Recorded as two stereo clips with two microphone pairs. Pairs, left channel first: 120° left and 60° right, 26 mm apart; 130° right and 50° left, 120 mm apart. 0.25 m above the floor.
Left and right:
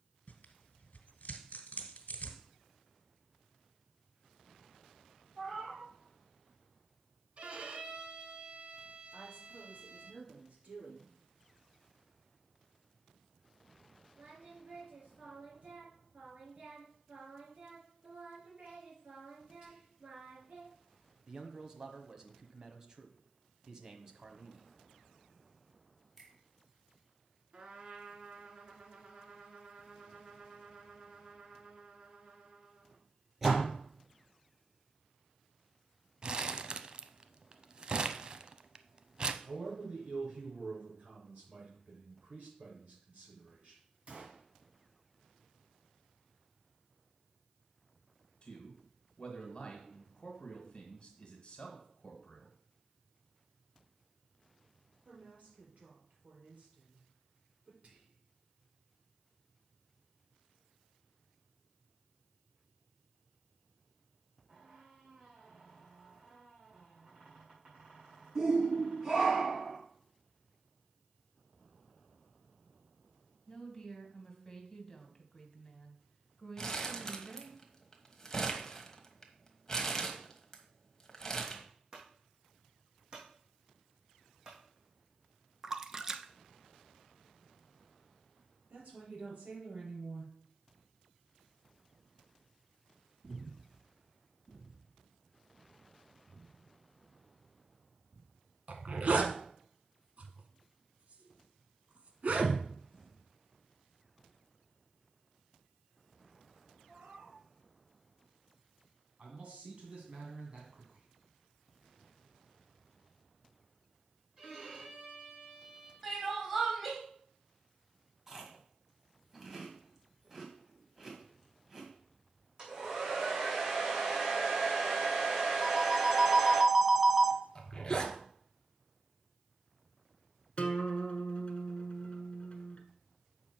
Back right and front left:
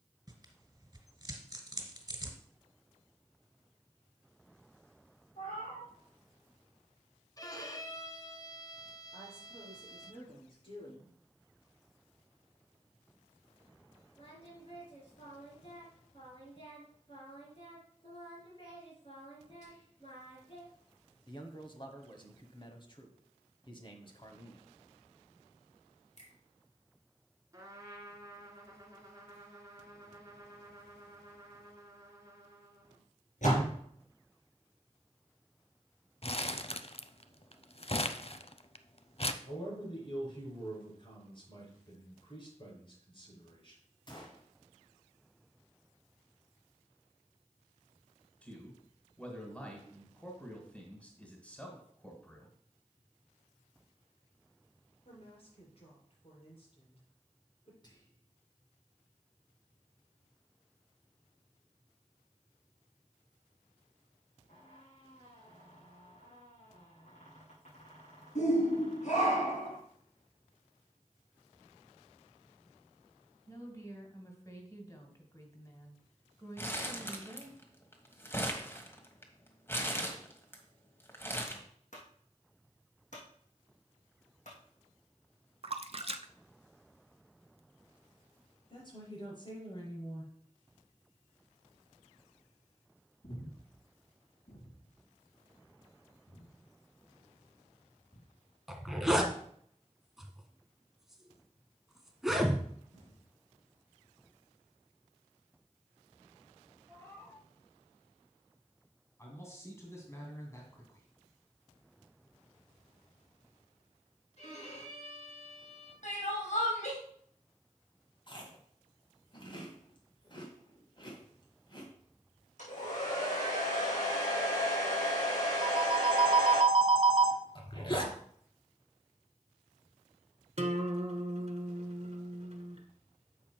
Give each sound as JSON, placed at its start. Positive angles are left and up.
{"t": 0.3, "sound": "tearing paper", "azimuth_deg": 110, "distance_m": 1.8}
{"t": 5.4, "sound": "a cat meowing", "azimuth_deg": -140, "distance_m": 2.5}
{"t": 7.4, "sound": "a violin", "azimuth_deg": -75, "distance_m": 0.8}
{"t": 9.1, "sound": "a woman speaking", "azimuth_deg": -85, "distance_m": 4.0}
{"t": 14.2, "sound": "singing", "azimuth_deg": -90, "distance_m": 3.5}
{"t": 19.6, "sound": "whispering", "azimuth_deg": -105, "distance_m": 4.5}
{"t": 21.3, "sound": "a man speaking", "azimuth_deg": -105, "distance_m": 1.3}
{"t": 26.2, "sound": "a finger snap", "azimuth_deg": -140, "distance_m": 2.5}
{"t": 27.5, "sound": "a trumpet", "azimuth_deg": -10, "distance_m": 1.6}
{"t": 33.4, "sound": "a door slam", "azimuth_deg": -135, "distance_m": 5.0}
{"t": 36.2, "sound": "crumpling", "azimuth_deg": -110, "distance_m": 0.5}
{"t": 39.4, "sound": "a man speaking", "azimuth_deg": -85, "distance_m": 4.5}
{"t": 44.1, "sound": "a gunshot", "azimuth_deg": -85, "distance_m": 1.7}
{"t": 48.4, "sound": "a man speaking", "azimuth_deg": 155, "distance_m": 1.8}
{"t": 55.0, "sound": "a woman speaking", "azimuth_deg": -90, "distance_m": 4.5}
{"t": 57.8, "sound": "whispering", "azimuth_deg": -80, "distance_m": 2.5}
{"t": 64.5, "sound": "a squeak", "azimuth_deg": -105, "distance_m": 4.5}
{"t": 68.3, "sound": "a shout", "azimuth_deg": -115, "distance_m": 5.0}
{"t": 73.5, "sound": "a woman speaking", "azimuth_deg": 180, "distance_m": 2.0}
{"t": 76.6, "sound": "crumpling", "azimuth_deg": 180, "distance_m": 1.3}
{"t": 81.9, "sound": "a clunk", "azimuth_deg": -120, "distance_m": 3.0}
{"t": 85.6, "sound": "a splash", "azimuth_deg": 15, "distance_m": 0.5}
{"t": 88.7, "sound": "a woman speaking", "azimuth_deg": -85, "distance_m": 4.5}
{"t": 93.2, "sound": "breathing", "azimuth_deg": -130, "distance_m": 2.0}
{"t": 98.7, "sound": "a zipper", "azimuth_deg": -35, "distance_m": 1.1}
{"t": 102.9, "sound": "an explosion", "azimuth_deg": -110, "distance_m": 5.0}
{"t": 106.9, "sound": "a cat meowing", "azimuth_deg": -55, "distance_m": 2.0}
{"t": 109.2, "sound": "a man speaking", "azimuth_deg": -65, "distance_m": 2.5}
{"t": 114.4, "sound": "a violin", "azimuth_deg": -115, "distance_m": 4.0}
{"t": 116.0, "sound": "crying", "azimuth_deg": -145, "distance_m": 3.0}
{"t": 118.3, "sound": "chewing", "azimuth_deg": -125, "distance_m": 1.9}
{"t": 122.6, "sound": "a hair dryer", "azimuth_deg": -120, "distance_m": 5.0}
{"t": 125.6, "sound": "a phone ringing", "azimuth_deg": 20, "distance_m": 1.0}
{"t": 127.5, "sound": "a zipper", "azimuth_deg": -175, "distance_m": 1.3}
{"t": 130.6, "sound": "a guitar", "azimuth_deg": 85, "distance_m": 1.1}